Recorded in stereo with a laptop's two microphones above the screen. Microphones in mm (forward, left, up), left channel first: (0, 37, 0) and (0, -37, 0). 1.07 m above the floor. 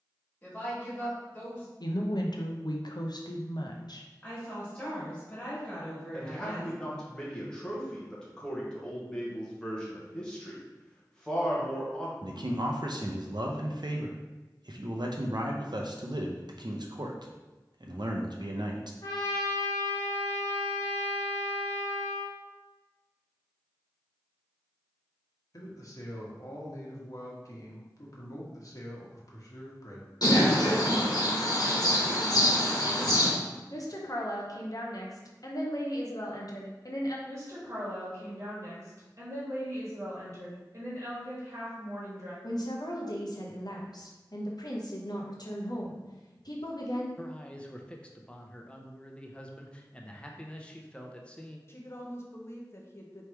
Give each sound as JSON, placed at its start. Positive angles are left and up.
{"t": 0.4, "sound": "a woman speaking", "side_deg": 25, "distance_m": 1.8}
{"t": 1.8, "sound": "a woman speaking", "side_deg": 70, "distance_m": 0.6}
{"t": 4.2, "sound": "a woman speaking", "side_deg": 20, "distance_m": 2.0}
{"t": 6.1, "sound": "a man speaking", "side_deg": 10, "distance_m": 1.0}
{"t": 12.2, "sound": "a man speaking", "side_deg": -75, "distance_m": 0.5}
{"t": 19.0, "sound": "a trumpet", "side_deg": 65, "distance_m": 1.4}
{"t": 25.5, "sound": "a man speaking", "side_deg": 50, "distance_m": 1.3}
{"t": 30.2, "sound": "a bird", "side_deg": 60, "distance_m": 1.6}
{"t": 33.7, "sound": "a woman speaking", "side_deg": 55, "distance_m": 0.8}
{"t": 37.3, "sound": "a woman speaking", "side_deg": -45, "distance_m": 1.5}
{"t": 42.4, "sound": "a woman speaking", "side_deg": 65, "distance_m": 0.8}
{"t": 47.2, "sound": "a man speaking", "side_deg": 15, "distance_m": 0.7}
{"t": 51.7, "sound": "a woman speaking", "side_deg": 35, "distance_m": 0.9}